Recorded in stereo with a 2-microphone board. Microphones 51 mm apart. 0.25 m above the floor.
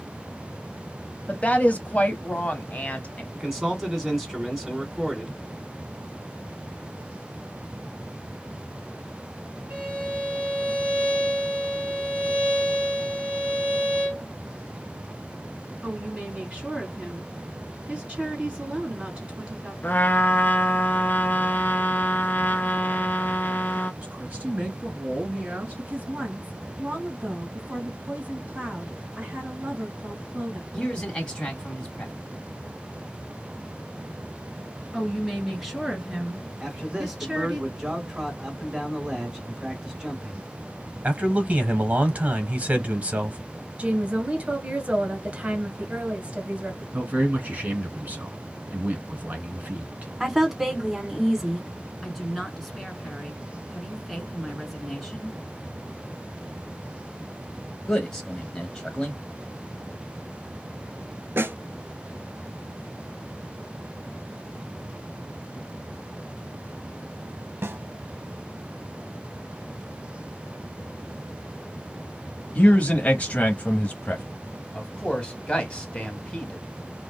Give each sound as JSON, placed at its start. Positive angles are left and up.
{"t": 1.3, "sound": "a woman speaking", "side_deg": 25, "distance_m": 1.1}
{"t": 3.3, "sound": "a man speaking", "side_deg": -5, "distance_m": 2.5}
{"t": 9.7, "sound": "a violin", "side_deg": -30, "distance_m": 2.5}
{"t": 15.8, "sound": "a woman speaking", "side_deg": -25, "distance_m": 3.0}
{"t": 19.8, "sound": "a trumpet", "side_deg": 35, "distance_m": 0.7}
{"t": 24.0, "sound": "a man speaking", "side_deg": -30, "distance_m": 2.5}
{"t": 25.8, "sound": "a woman speaking", "side_deg": -35, "distance_m": 2.0}
{"t": 30.7, "sound": "a man speaking", "side_deg": 20, "distance_m": 2.5}
{"t": 34.9, "sound": "a woman speaking", "side_deg": -5, "distance_m": 3.5}
{"t": 36.6, "sound": "a man speaking", "side_deg": -10, "distance_m": 3.0}
{"t": 41.0, "sound": "a man speaking", "side_deg": -30, "distance_m": 1.2}
{"t": 43.8, "sound": "a woman speaking", "side_deg": -25, "distance_m": 1.2}
{"t": 46.9, "sound": "a man speaking", "side_deg": -30, "distance_m": 2.0}
{"t": 50.2, "sound": "a woman speaking", "side_deg": -5, "distance_m": 2.0}
{"t": 52.0, "sound": "a woman speaking", "side_deg": 0, "distance_m": 3.0}
{"t": 57.9, "sound": "a man speaking", "side_deg": 15, "distance_m": 0.9}
{"t": 61.4, "sound": "a snare drum", "side_deg": -45, "distance_m": 0.7}
{"t": 67.6, "sound": "a snare drum", "side_deg": -50, "distance_m": 0.7}
{"t": 72.5, "sound": "a man speaking", "side_deg": 25, "distance_m": 1.0}
{"t": 74.8, "sound": "a man speaking", "side_deg": 20, "distance_m": 1.7}